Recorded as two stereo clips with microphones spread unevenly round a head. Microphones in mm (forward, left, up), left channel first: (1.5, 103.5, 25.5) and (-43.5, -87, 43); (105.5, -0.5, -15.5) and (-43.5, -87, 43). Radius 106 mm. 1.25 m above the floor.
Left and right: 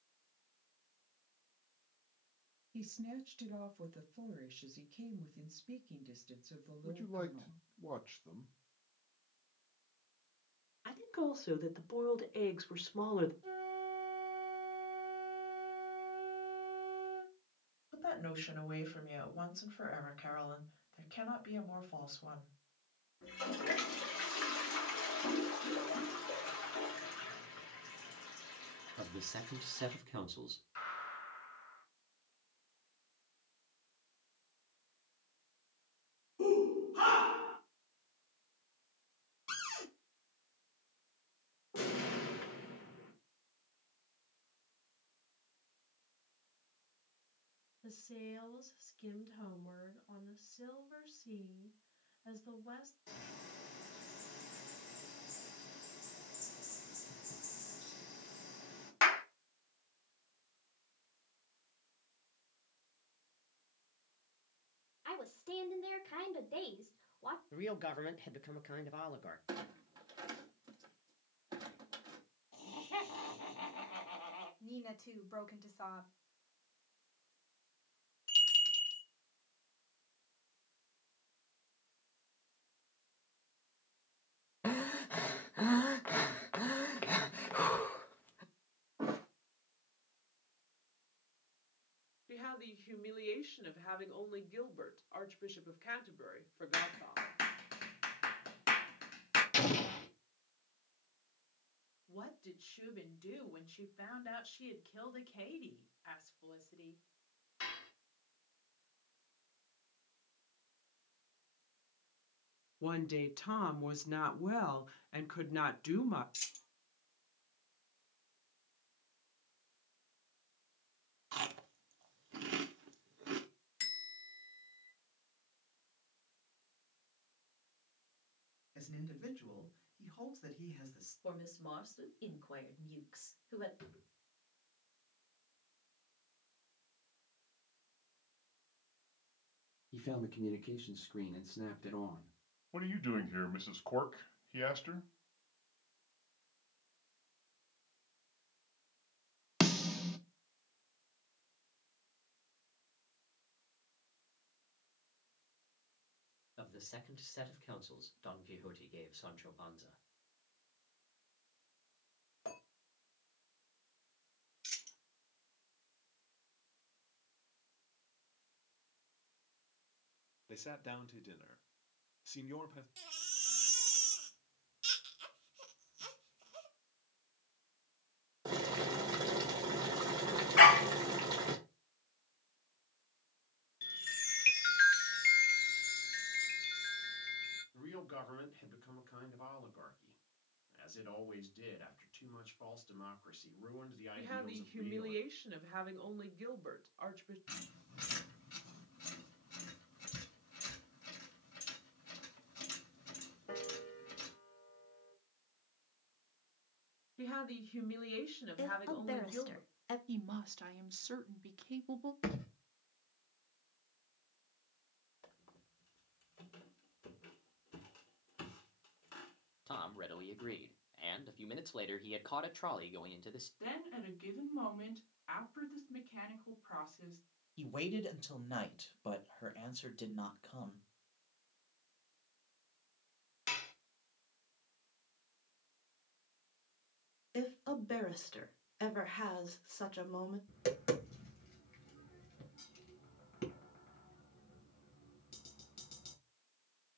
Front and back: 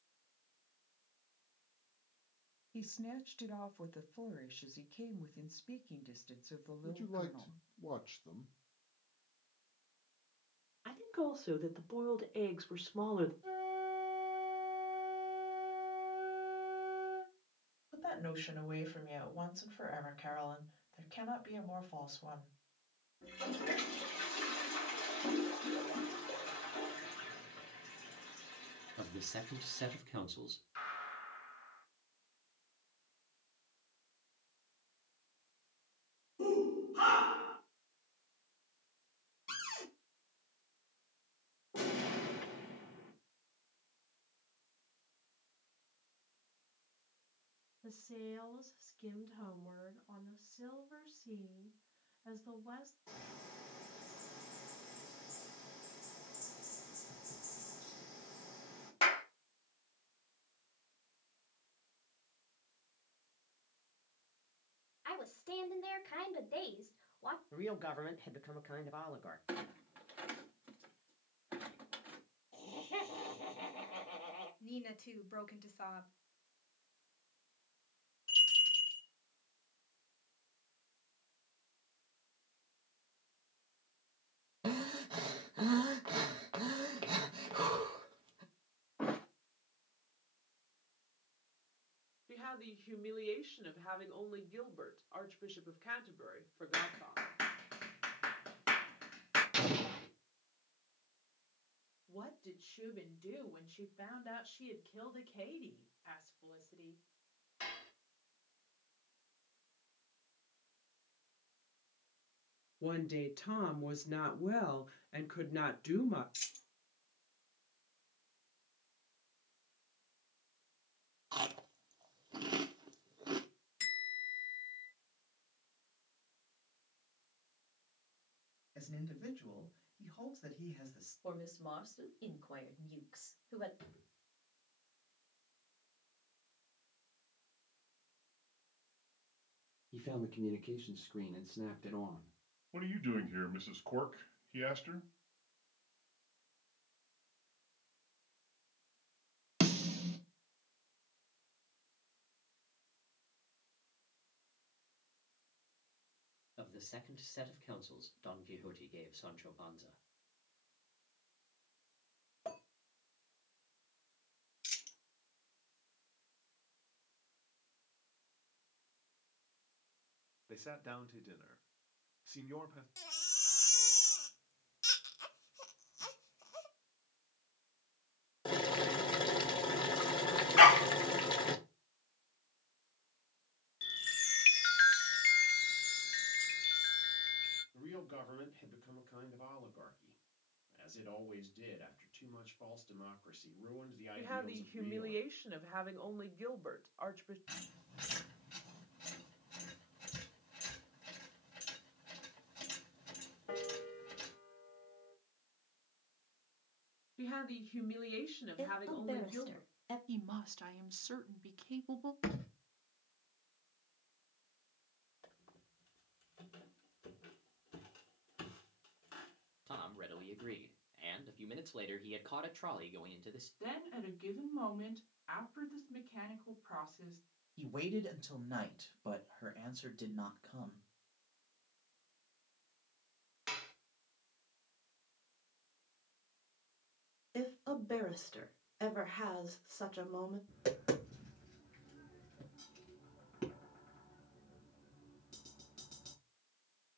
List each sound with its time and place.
2.7 s a woman speaking: 50° right, 1.0 m
6.8 s a man speaking: straight ahead, 0.5 m
10.8 s a woman speaking: 120° left, 1.1 m
13.4 s a flute: 145° right, 0.8 m
17.9 s a woman speaking: 100° left, 3 m
23.2 s a toilet flushing: 85° left, 1.5 m
29.0 s a man speaking: 120° right, 1.0 m
30.8 s a gunshot: 55° left, 1.9 m
36.4 s a shout: 65° left, 2.5 m
39.5 s a cupboard door: 90° left, 1.6 m
41.7 s an explosion: 60° left, 1.7 m
47.8 s a woman speaking: 110° left, 2 m
53.1 s a bird: 115° left, 1.9 m
59.0 s a clap: 100° left, 1.2 m
65.0 s a woman speaking: 20° left, 1.2 m
67.5 s a man speaking: 80° left, 0.8 m
69.5 s a clunk: 140° right, 0.7 m
72.5 s laughter: 85° left, 1.8 m
74.6 s a woman speaking: 5° left, 0.9 m
78.3 s a bell: 105° left, 1.3 m
84.6 s breathing: 135° left, 0.5 m
89.0 s a thud: 100° right, 0.6 m
92.3 s a woman speaking: 110° left, 1.1 m
96.7 s a clap: 120° left, 1.8 m
99.5 s an explosion: 110° left, 0.8 m
102.1 s a woman speaking: 95° left, 1.5 m
107.6 s dishes clattering: 95° left, 2 m
112.8 s a woman speaking: 75° left, 0.7 m
116.3 s a dropped coin: 75° left, 1.7 m
121.3 s chewing: 75° right, 0.6 m
123.8 s a bell: 90° left, 2 m
128.8 s a man speaking: 70° left, 3 m
131.2 s a woman speaking: 95° left, 2.5 m
133.8 s a drawer: 105° left, 2 m
139.9 s a man speaking: 105° left, 1.1 m
142.7 s a man speaking: 140° left, 1.1 m
149.6 s a snare drum: 170° left, 0.6 m
156.6 s a man speaking: 55° left, 1.8 m
162.4 s a clink: 95° left, 2.5 m
164.6 s a dropped coin: 15° right, 1.1 m
170.5 s a man speaking: 110° left, 0.8 m
173.0 s a baby crying: 55° right, 0.6 m
178.4 s boiling: 45° right, 1.0 m
180.6 s a dog barking: 50° left, 1.8 m
183.8 s a chime: 25° left, 0.5 m
187.7 s a man speaking: 85° left, 1.9 m
194.2 s a woman speaking: 65° right, 0.8 m
197.5 s a squeak: 95° left, 3 m
203.5 s a piano: 25° left, 0.9 m
207.2 s a woman speaking: 55° left, 1.9 m
208.6 s a woman speaking: 95° left, 0.8 m
210.1 s a woman speaking: 140° right, 0.6 m
212.2 s a thud: 50° left, 1.0 m
215.2 s a squeak: 60° left, 1.5 m
219.7 s a man speaking: 135° left, 0.7 m
223.6 s a woman speaking: 70° left, 2.5 m
227.6 s a man speaking: 135° left, 1.0 m
233.5 s dishes clattering: 130° left, 0.5 m
237.3 s a woman speaking: 100° left, 2 m
240.5 s tapping: 110° left, 1.8 m